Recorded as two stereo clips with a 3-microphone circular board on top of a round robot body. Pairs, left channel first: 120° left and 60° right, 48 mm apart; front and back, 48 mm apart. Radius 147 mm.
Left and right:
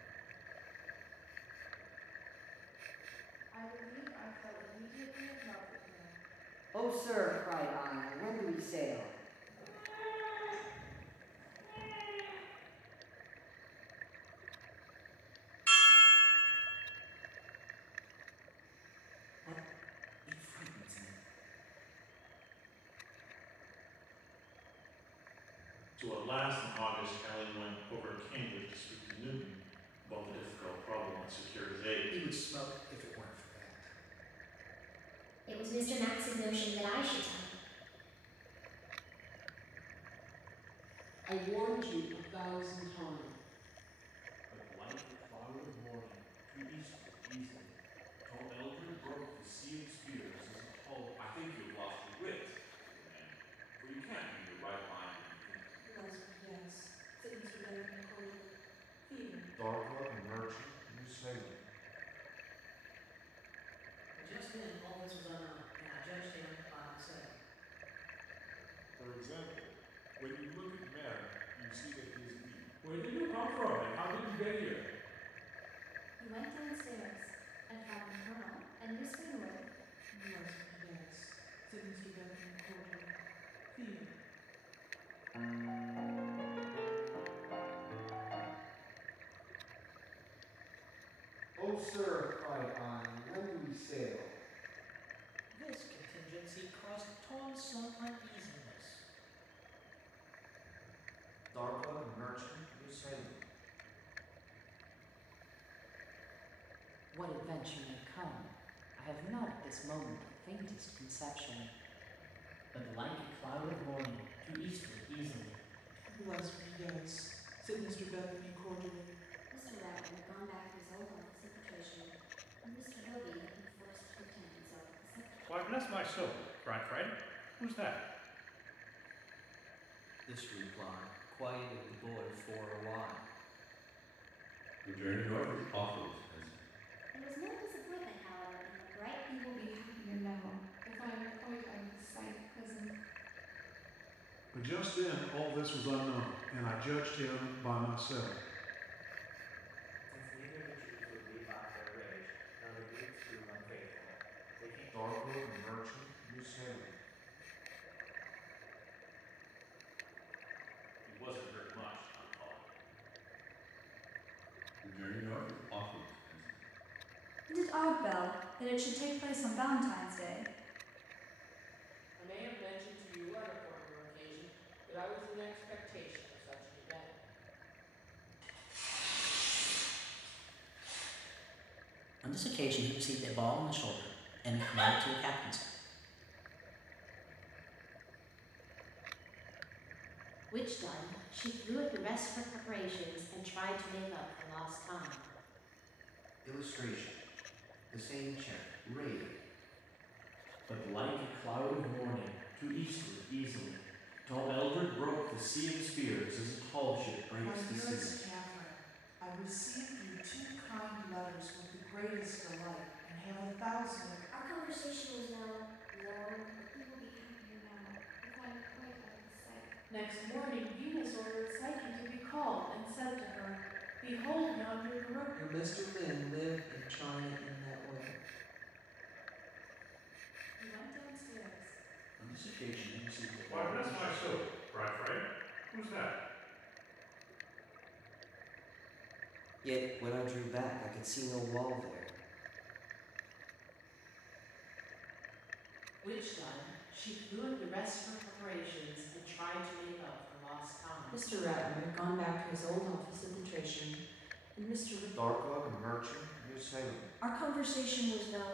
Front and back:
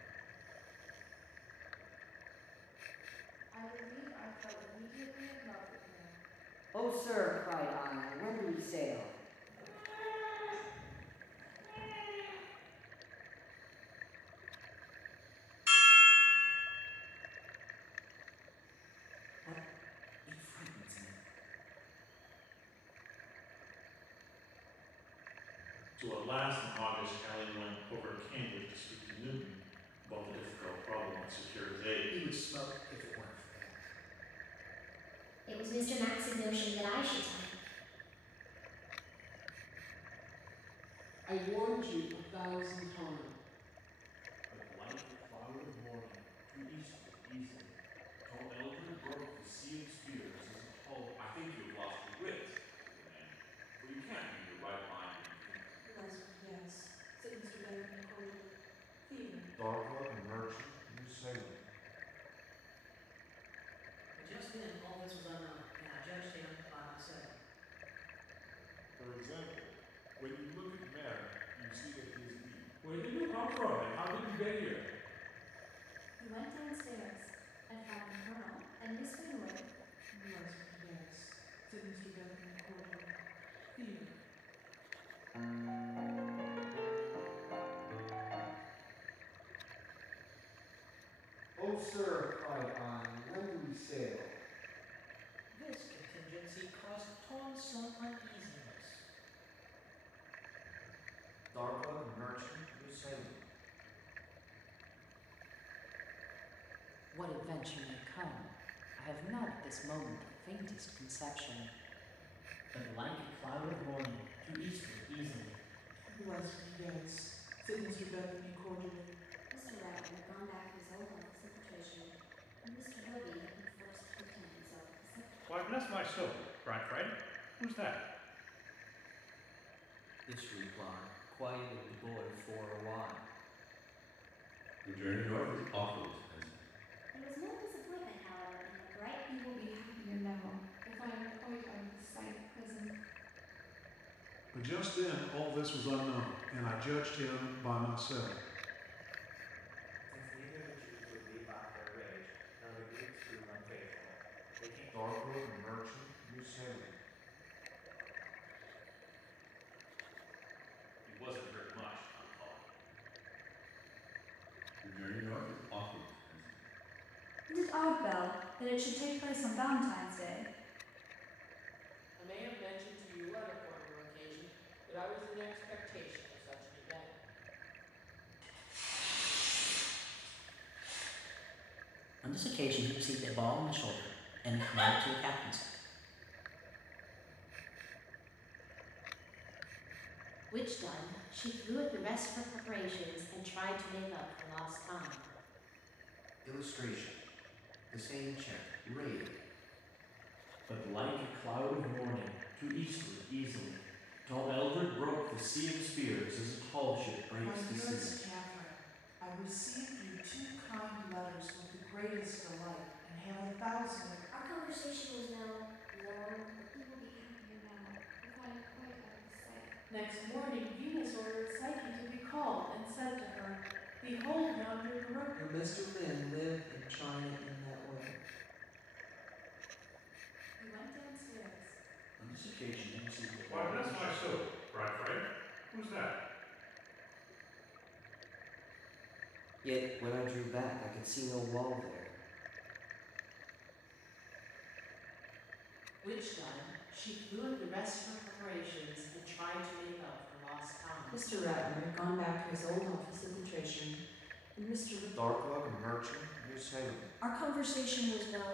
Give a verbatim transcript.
I believe I fell immediately in love with him. Oh, sir, cried I, when do we sail? It frightens me. So at last in August, Allie went over to Cambridge to speak to Newton about the difficult problem and secure his aid. He would smoke if it weren't for that. It was Mister Max's notion that I should tell him. I warned you a thousand times. But like a cloud of morning, to eastward easily, till Eldred broke the sea of spears as a whole. I think you've lost your wits, man. For you can't be your right mind. Yes, things were very cold. Feeling. Darkwood and merchant, new sailor. Just then, all this was unknown, and I judged him by myself. For example, when you look at man, you see that he is weak. Where did you come from, and how did you get here? We went downstairs and found the Colonel and Miss Winwood. Yes, yes, things were very cold. Feeling. Oh, sir, cried I, when do we sail? This contingency caused Tom some uneasiness. Darkwood and merchant, new sailor. What adventure may come, I have not at this moment the faintest conception. But like a cloud of morning, to eastward easily. Was yes, said Mister Bethany cordially. Mister Ratton had gone back to his old office at the Treasury, and Mister Hoby had been forced to attend himself at the secretary. Why, bless my soul, cried Fred. Who's that? This reply quieted the boy for a while. The journey north is awful expensive. There was no disappointment, however, in the bright you will be happier now, if I am quite out of the sight of prison. But just then, all this was unknown, and I judged him by myself. Since neither of the Jews would leave off their rage, nor the Greeks prove unfaithful, they came Darkwood and merchant, new sailor. It wasn't very much, I'm calling. The journey north is awful expensive. Isn't it odd, Belle, that it should take place on Valentine's Day? I may have mentioned to you on a former occasion that I was in expectation of such an event. On this occasion, he received a ball on the shoulder and promoted to a captaincy. Which done, she threw at the rest of her preparations and tried to make up for lost time. Illustration. The same check, raid. But like a cloud of morning, to eastward easily, tall Eldred broke the sea of spears as a tall ship breaks the sea. My dearest Catherine, I received you two kind letters with the greatest delight, and have a thousand of... Our conversation was now long, but we will be happier now, if I am quite out of sight. Next morning, Venus ordered Psyche to be called, and said to her, behold yonder Baroque. And Mister Lin lived in China in that way. We went downstairs. On this occasion, you see the... Why, that's my soul, cried Fred. Who's that? Yet, when I drew back, I could see no wall there. Which done, she threw at the rest of her preparations and tried to make up for lost time. Mister Ratner had gone back to his old office at the Treasury, and Mister Darkwood and merchant, new sailor. Our conversation was now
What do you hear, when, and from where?
3.5 s a woman speaking: 155° left, 1.3 m
6.7 s a man speaking: 25° right, 1.0 m
9.4 s a cat meowing: 110° left, 0.7 m
15.7 s a chime: 165° left, 1.9 m
19.4 s a man speaking: 25° right, 0.9 m
26.0 s a man speaking: straight behind, 1.8 m
32.1 s a man speaking: 30° left, 0.9 m
35.5 s a woman speaking: 70° right, 1.4 m
41.3 s a woman speaking: 140° right, 1.2 m
44.5 s a man speaking: 45° right, 1.7 m
51.2 s a man speaking: 135° left, 1.4 m
55.8 s a woman speaking: straight behind, 1.6 m
59.6 s a man speaking: 155° right, 1.0 m
64.2 s a man speaking: 115° right, 1.9 m
69.0 s a man speaking: 165° left, 0.9 m
72.8 s a man speaking: 60° right, 1.0 m
76.2 s a woman speaking: 5° right, 1.2 m
80.1 s a woman speaking: 50° right, 0.9 m
85.3 s a piano: 155° left, 0.6 m
91.6 s a man speaking: 10° right, 1.8 m
95.5 s a man speaking: 40° left, 0.8 m
101.5 s a man speaking: 165° right, 1.4 m
107.1 s a woman speaking: 90° right, 0.8 m
112.7 s a man speaking: 160° left, 1.3 m
116.1 s a woman speaking: 20° left, 1.0 m
119.5 s a woman speaking: 10° right, 1.8 m
125.5 s a man speaking: 50° left, 0.8 m
130.3 s a man speaking: 165° right, 0.9 m
134.8 s a man speaking: 115° left, 1.7 m
137.1 s a woman speaking: 20° left, 0.9 m
139.3 s a woman speaking: 140° right, 1.1 m
144.5 s a man speaking: 70° left, 0.9 m
150.1 s a man speaking: 120° left, 1.2 m
154.9 s a man speaking: 165° right, 1.4 m
161.1 s a man speaking: 105° left, 1.4 m
164.8 s a man speaking: 50° left, 1.1 m
167.5 s a woman speaking: 20° left, 0.9 m
172.2 s a woman speaking: 95° right, 1.6 m
178.4 s tearing paper: 115° right, 2.0 m
182.2 s a man speaking: 170° right, 0.8 m
184.6 s a giggle: 135° right, 1.7 m
190.5 s a woman speaking: 60° left, 0.9 m
196.4 s a man speaking: 95° left, 1.3 m
200.7 s a man speaking: 155° left, 1.0 m
207.4 s a woman speaking: 50° right, 1.7 m
214.3 s a woman speaking: 170° right, 1.4 m
216.7 s a woman speaking: 170° left, 1.8 m
219.9 s a woman speaking: straight behind, 1.8 m
225.3 s a woman speaking: 25° right, 1.5 m
230.6 s a woman speaking: 160° right, 1.2 m
232.2 s a man speaking: 30° right, 0.9 m
233.5 s a man speaking: 115° left, 1.4 m
239.6 s a man speaking: 140° right, 0.9 m
246.0 s a woman speaking: 165° left, 1.7 m
251.1 s a woman speaking: 20° right, 1.3 m
255.2 s a man speaking: 105° right, 0.9 m
257.2 s a woman speaking: 70° left, 0.9 m